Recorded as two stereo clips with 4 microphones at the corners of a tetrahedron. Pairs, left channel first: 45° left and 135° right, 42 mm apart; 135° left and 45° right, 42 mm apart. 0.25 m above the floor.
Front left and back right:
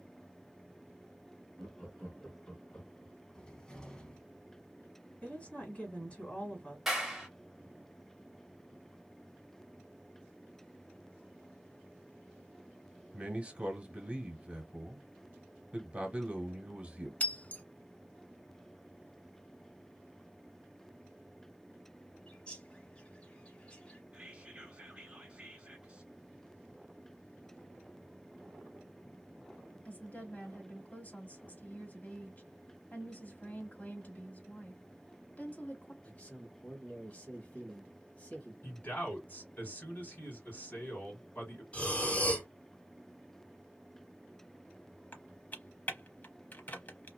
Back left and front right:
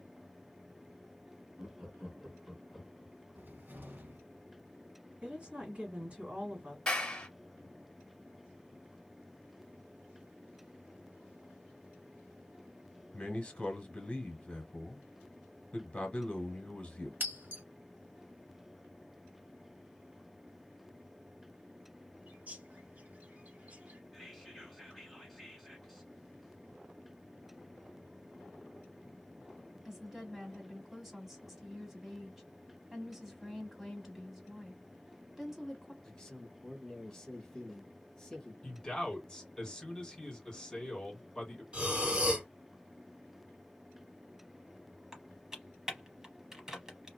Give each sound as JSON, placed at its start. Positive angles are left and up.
{"t": 1.6, "sound": "laughter", "azimuth_deg": -15, "distance_m": 1.1}
{"t": 3.4, "sound": "a cupboard door", "azimuth_deg": -25, "distance_m": 0.8}
{"t": 5.2, "sound": "a woman speaking", "azimuth_deg": 0, "distance_m": 1.9}
{"t": 6.9, "sound": "a clap", "azimuth_deg": 155, "distance_m": 1.2}
{"t": 13.1, "sound": "a man speaking", "azimuth_deg": -175, "distance_m": 1.2}
{"t": 17.2, "sound": "breaking glass", "azimuth_deg": -10, "distance_m": 0.6}
{"t": 22.3, "sound": "a bird", "azimuth_deg": -10, "distance_m": 0.9}
{"t": 24.1, "sound": "whispering", "azimuth_deg": -140, "distance_m": 1.7}
{"t": 29.9, "sound": "a woman speaking", "azimuth_deg": 30, "distance_m": 1.3}
{"t": 36.0, "sound": "a man speaking", "azimuth_deg": 65, "distance_m": 1.3}
{"t": 38.6, "sound": "a man speaking", "azimuth_deg": 65, "distance_m": 1.9}
{"t": 41.7, "sound": "breathing", "azimuth_deg": 0, "distance_m": 2.0}
{"t": 45.1, "sound": "typing on a keyboard", "azimuth_deg": 25, "distance_m": 0.7}